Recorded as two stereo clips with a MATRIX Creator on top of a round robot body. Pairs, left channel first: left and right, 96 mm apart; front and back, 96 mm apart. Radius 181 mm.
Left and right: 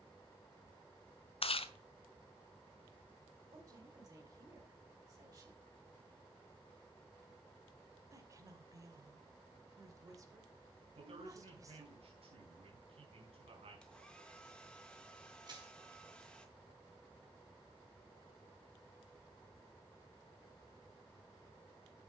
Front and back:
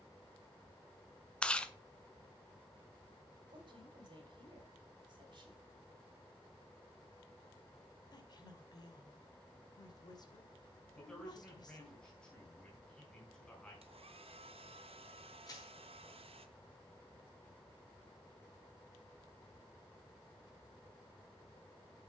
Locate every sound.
1.4 s chewing: 80° left, 1.1 m
3.5 s a woman speaking: 140° right, 4 m
8.1 s a woman speaking: 40° right, 3 m
10.9 s a man speaking: 80° right, 4 m
13.8 s a hair dryer: 170° left, 1.7 m
15.5 s crushing: 50° right, 5 m